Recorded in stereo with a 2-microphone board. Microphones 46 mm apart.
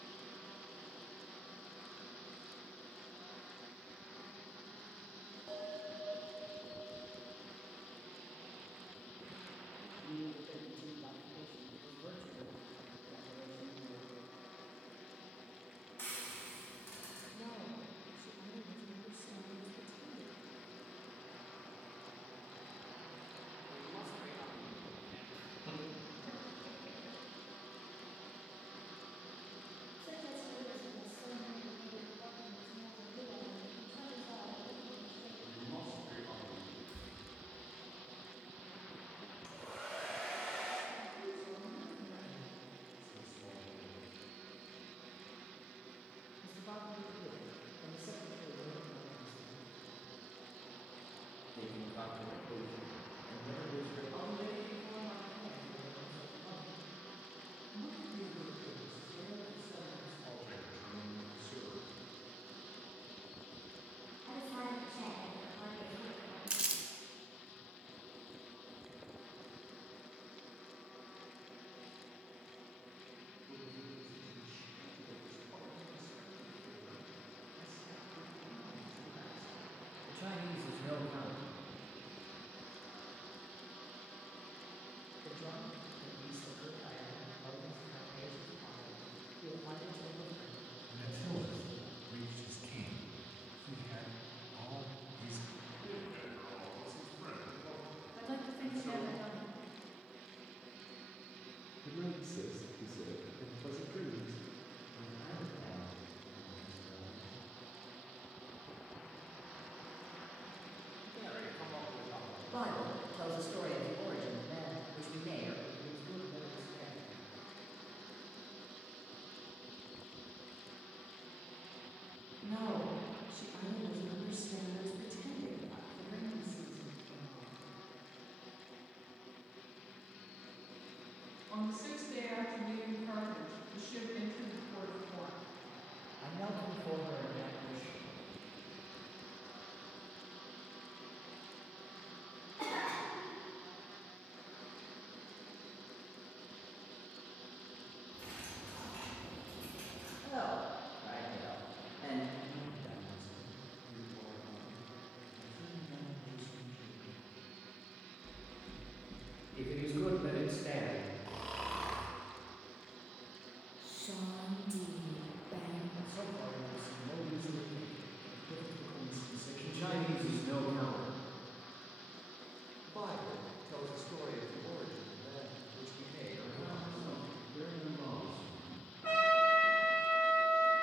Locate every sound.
5.5 s a bell: 20° right (ahead or behind), 1.4 m
10.0 s a man speaking: 30° left (ahead or behind), 0.9 m
16.0 s frying: 55° left (ahead or behind), 1.2 m
17.3 s a woman speaking: 55° left (ahead or behind), 0.7 m
23.7 s a man speaking: 10° right (ahead or behind), 0.8 m
25.3 s laughter: 25° right (ahead or behind), 1.0 m
30.0 s a woman speaking: 30° left (ahead or behind), 1.6 m
35.4 s a man speaking: 20° right (ahead or behind), 1.5 m
36.9 s tearing paper: 25° left (ahead or behind), 1.1 m
39.4 s a hair dryer: 25° left (ahead or behind), 1.5 m
40.9 s a man speaking: 70° left (ahead or behind), 1.8 m
46.4 s a man speaking: 50° left (ahead or behind), 0.7 m
51.5 s a man speaking: 40° left (ahead or behind), 0.8 m
54.1 s a woman speaking: 35° right (ahead or behind), 1.2 m
60.2 s a man speaking: 30° left (ahead or behind), 1.0 m
64.3 s a woman speaking: 30° right (ahead or behind), 1.4 m
66.5 s crumpling: 25° right (ahead or behind), 0.6 m
73.5 s a man speaking: 20° left (ahead or behind), 1.1 m
80.1 s a man speaking: 45° right (ahead or behind), 0.6 m
85.2 s a man speaking: 25° left (ahead or behind), 1.1 m
90.9 s a man speaking: 40° right (ahead or behind), 0.8 m
95.6 s a man speaking: 10° left (ahead or behind), 1.0 m
98.2 s a woman speaking: 10° left (ahead or behind), 1.2 m
101.8 s a man speaking: 15° left (ahead or behind), 0.6 m
104.9 s a man speaking: 75° left (ahead or behind), 1.4 m
111.0 s a man speaking: 25° left (ahead or behind), 1.0 m
112.5 s a woman speaking: 10° right (ahead or behind), 1.5 m
115.6 s a man speaking: 10° left (ahead or behind), 0.9 m
122.4 s a woman speaking: 30° right (ahead or behind), 1.3 m
125.9 s a woman speaking: 45° left (ahead or behind), 1.6 m
131.5 s a woman speaking: 20° left (ahead or behind), 1.8 m
136.2 s a man speaking: 15° right (ahead or behind), 0.9 m
142.6 s a cough: 75° left (ahead or behind), 1.2 m
148.1 s cutlery clinking: 30° left (ahead or behind), 1.9 m
150.2 s a woman speaking: 50° left (ahead or behind), 0.8 m
152.3 s a woman speaking: 45° left (ahead or behind), 1.0 m
158.2 s knocking: 50° left (ahead or behind), 1.0 m
159.6 s a man speaking: 25° left (ahead or behind), 1.3 m
161.2 s snoring: 10° left (ahead or behind), 0.5 m
163.8 s a woman speaking: 10° right (ahead or behind), 0.7 m
166.0 s a man speaking: 40° left (ahead or behind), 1.0 m
169.7 s a man speaking: 55° left (ahead or behind), 1.7 m
172.9 s a woman speaking: 15° right (ahead or behind), 0.9 m
176.4 s a man speaking: 15° right (ahead or behind), 1.6 m
179.0 s a trumpet: 50° left (ahead or behind), 2 m